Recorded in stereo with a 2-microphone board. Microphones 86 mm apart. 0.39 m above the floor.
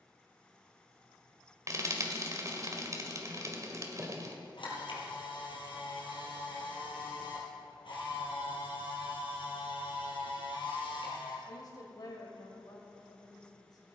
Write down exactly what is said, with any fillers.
I used to play with them, but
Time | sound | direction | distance
1.7 | frying | 40° right (ahead or behind) | 1.5 m
4.6 | a camera shutter | 70° left (ahead or behind) | 3 m
11.5 | a woman speaking | 55° left (ahead or behind) | 1.8 m